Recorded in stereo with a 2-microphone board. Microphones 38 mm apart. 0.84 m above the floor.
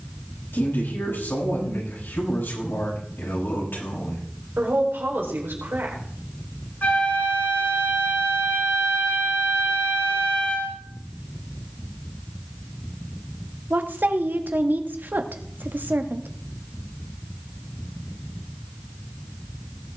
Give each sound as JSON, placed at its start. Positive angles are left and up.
{"t": 0.5, "sound": "a man speaking", "side_deg": 65, "distance_m": 7.0}
{"t": 4.6, "sound": "a woman speaking", "side_deg": -75, "distance_m": 4.0}
{"t": 6.8, "sound": "a flute", "side_deg": 50, "distance_m": 6.0}
{"t": 13.7, "sound": "a woman speaking", "side_deg": -55, "distance_m": 1.4}